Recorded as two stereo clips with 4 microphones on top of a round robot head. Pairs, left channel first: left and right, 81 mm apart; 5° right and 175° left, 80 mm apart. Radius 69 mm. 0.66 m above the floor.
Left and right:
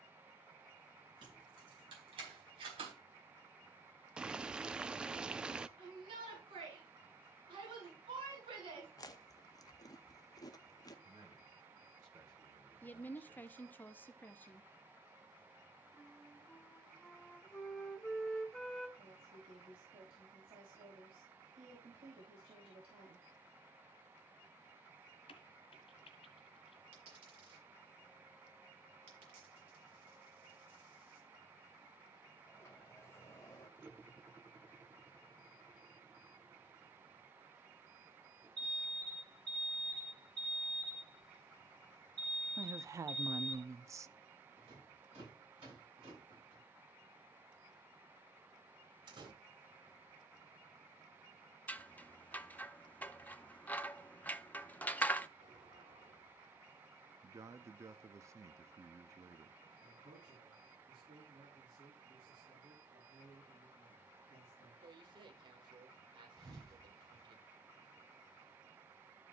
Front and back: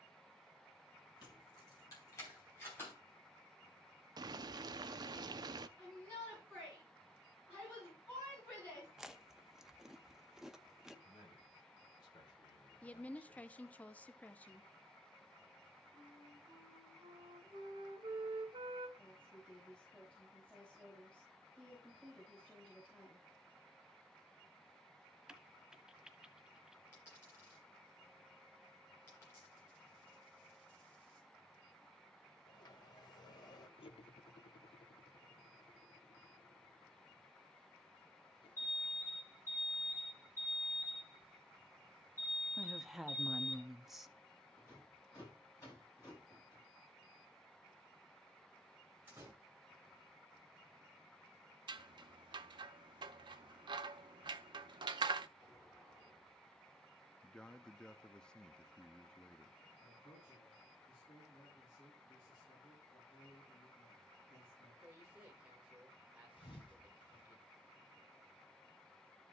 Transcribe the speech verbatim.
I'm not afraid. I was born for this. Never. Especially when the administration chose suppression. Gatsby gave these curt and concise orders. He had completed his change of attire. I have had my moments. Died the death of a saint a few years later. Unfortunately, his fate might be safe to be suspended for highly illegal instead. So you say cancer has an epidemic in India?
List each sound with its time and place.
1.2 s keys jangling: 50° right, 4.5 m; by 2.9 s 75° right, 4 m
4.2 s boiling: 170° right, 0.6 m
5.8 s a shout: 70° right, 7 m
9.0 s chewing: 95° left, 0.8 m
11.1 s a man speaking: 35° right, 3 m
12.8 s a woman speaking: 50° left, 0.7 m
15.9 s a flute: 175° left, 2.5 m
19.0 s a woman speaking: 80° right, 4.5 m
25.3 s a crack: 95° left, 1.4 m
26.9 s a dropped coin: 70° right, 5.5 m
32.5 s a sliding door: 25° left, 1.6 m
33.8 s cutlery clinking: 20° right, 0.5 m
38.6 s an alarm: 65° right, 5 m
42.6 s a woman speaking: 100° right, 0.6 m
44.6 s a rattle: 65° right, 8 m
49.1 s a door slam: 110° right, 2.5 m
51.7 s scissors: 160° left, 0.7 m
55.4 s an explosion: 70° right, 7 m
57.2 s a man speaking: 80° right, 0.7 m
59.8 s a man speaking: 55° right, 5.5 m
64.8 s a man speaking: 110° right, 2.5 m
66.4 s a thud: 35° right, 2.5 m